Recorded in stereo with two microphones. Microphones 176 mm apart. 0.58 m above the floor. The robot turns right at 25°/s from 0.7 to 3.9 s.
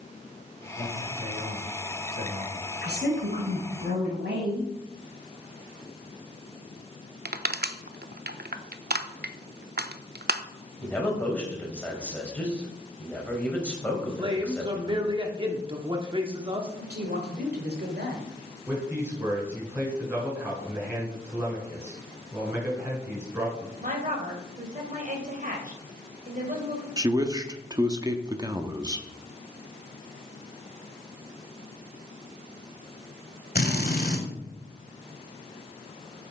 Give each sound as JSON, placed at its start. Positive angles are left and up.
{"t": 0.8, "sound": "a man speaking", "azimuth_deg": -135, "distance_m": 3.5}
{"t": 2.8, "sound": "a woman speaking", "side_deg": -70, "distance_m": 4.0}
{"t": 7.2, "sound": "crushing", "side_deg": -65, "distance_m": 0.6}
{"t": 10.8, "sound": "a man speaking", "side_deg": 10, "distance_m": 3.0}
{"t": 14.0, "sound": "a man speaking", "side_deg": -30, "distance_m": 1.1}
{"t": 16.8, "sound": "a man speaking", "side_deg": -65, "distance_m": 2.5}
{"t": 18.7, "sound": "a man speaking", "side_deg": -15, "distance_m": 6.0}
{"t": 23.8, "sound": "a woman speaking", "side_deg": -50, "distance_m": 2.5}
{"t": 27.0, "sound": "a man speaking", "side_deg": -20, "distance_m": 0.8}
{"t": 33.5, "sound": "a drill", "side_deg": 60, "distance_m": 2.0}